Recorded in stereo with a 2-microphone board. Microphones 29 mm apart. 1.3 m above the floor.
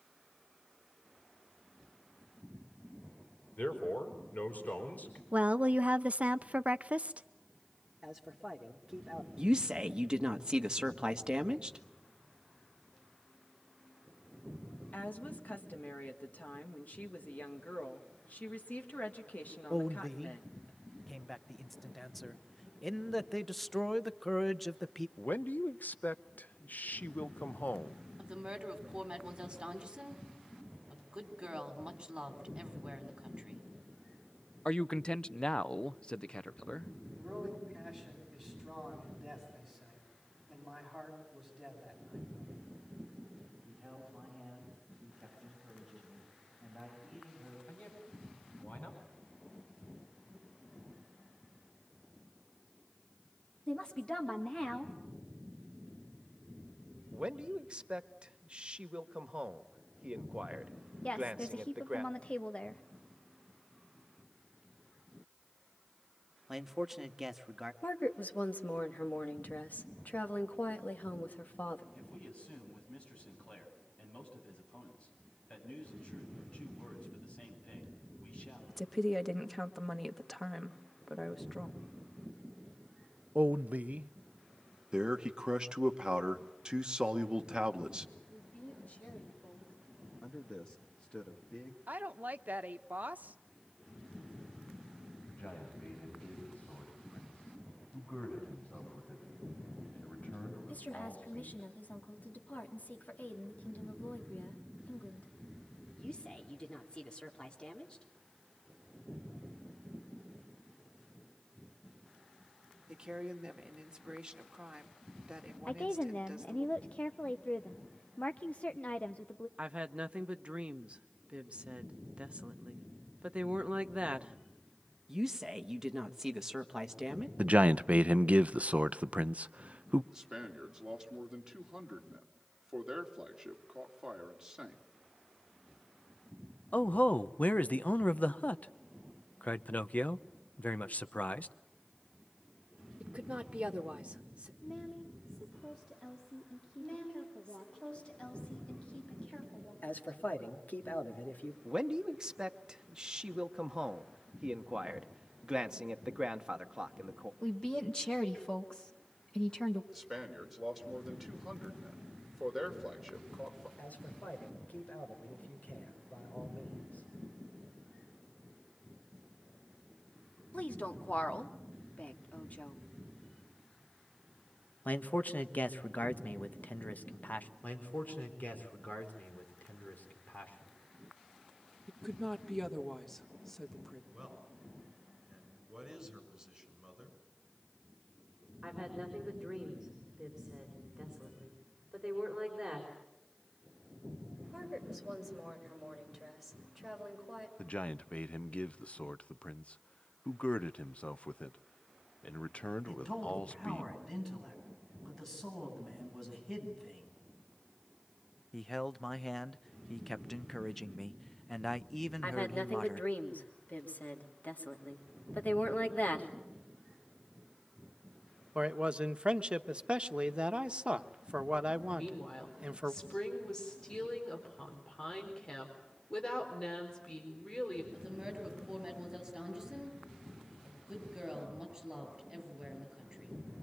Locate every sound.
3.6 s a man speaking: 75° left (ahead or behind), 4 m
5.3 s a woman speaking: 50° right (ahead or behind), 0.6 m
8.0 s a man speaking: 10° right (ahead or behind), 1.6 m
9.4 s a woman speaking: 30° right (ahead or behind), 1.5 m
14.9 s a woman speaking: 80° left, 2 m
19.7 s a man speaking: 5° left (ahead or behind), 0.9 m
25.2 s a man speaking: 85° left, 0.8 m
28.2 s a woman speaking: 35° right (ahead or behind), 3 m
34.6 s a man speaking: 35° left (ahead or behind), 0.6 m
37.1 s a man speaking: 5° right (ahead or behind), 10 m
43.6 s a man speaking: 5° left (ahead or behind), 9 m
47.7 s a man speaking: 80° left, 5 m
53.7 s a woman speaking: 30° left (ahead or behind), 2.0 m
57.1 s a man speaking: 35° right (ahead or behind), 1.3 m
61.0 s a woman speaking: 40° left (ahead or behind), 1.1 m
66.5 s a man speaking: 10° right (ahead or behind), 1.5 m
67.8 s a woman speaking: 75° left (ahead or behind), 2 m
71.9 s a man speaking: 40° left (ahead or behind), 8.5 m
78.7 s a woman speaking: 5° left (ahead or behind), 1.6 m
83.3 s a man speaking: 65° right (ahead or behind), 0.6 m
84.9 s a man speaking: 30° right (ahead or behind), 1.5 m
88.3 s a woman speaking: 65° left (ahead or behind), 3 m
90.2 s a man speaking: 35° left (ahead or behind), 1.6 m
91.9 s a woman speaking: 80° right, 0.9 m
95.3 s a man speaking: 55° left (ahead or behind), 6.5 m
100.7 s a woman speaking: 75° left (ahead or behind), 3.5 m
106.0 s a woman speaking: 30° left (ahead or behind), 3.5 m
112.9 s a woman speaking: 30° right (ahead or behind), 2 m
115.7 s a woman speaking: 60° left (ahead or behind), 0.8 m
119.6 s a woman speaking: 45° right (ahead or behind), 1.0 m
125.1 s a woman speaking: 15° right (ahead or behind), 1.6 m
127.4 s a man speaking: 55° right (ahead or behind), 0.5 m
130.1 s a man speaking: 20° right (ahead or behind), 3 m
136.7 s a man speaking: 60° left (ahead or behind), 0.9 m
143.0 s a woman speaking: 45° right (ahead or behind), 1.6 m
144.6 s a woman speaking: 10° left (ahead or behind), 3.5 m
146.8 s a woman speaking: 35° left (ahead or behind), 8.5 m
149.8 s a man speaking: 85° left, 2.5 m
151.7 s a man speaking: 20° right (ahead or behind), 1.0 m
157.4 s a woman speaking: 30° left (ahead or behind), 1.7 m
159.9 s a man speaking: 5° right (ahead or behind), 4 m
163.8 s a man speaking: 65° left (ahead or behind), 5.5 m
170.5 s a woman speaking: 60° left (ahead or behind), 2 m
174.8 s a man speaking: 75° left (ahead or behind), 1.3 m
177.6 s a man speaking: 75° left (ahead or behind), 5 m
181.9 s a woman speaking: 15° left (ahead or behind), 1.5 m
184.1 s a man speaking: 25° right (ahead or behind), 7 m
188.6 s a woman speaking: 15° right (ahead or behind), 4.5 m
194.5 s a woman speaking: centre (ahead or behind), 6 m
197.6 s a man speaking: 50° left (ahead or behind), 0.7 m
202.9 s a man speaking: 10° left (ahead or behind), 9.5 m
208.5 s a man speaking: 10° left (ahead or behind), 0.6 m
212.2 s a woman speaking: 70° left (ahead or behind), 3 m
218.6 s a man speaking: 40° right (ahead or behind), 1.1 m
221.9 s a woman speaking: 25° left (ahead or behind), 4.5 m
227.9 s a woman speaking: 25° right (ahead or behind), 8.5 m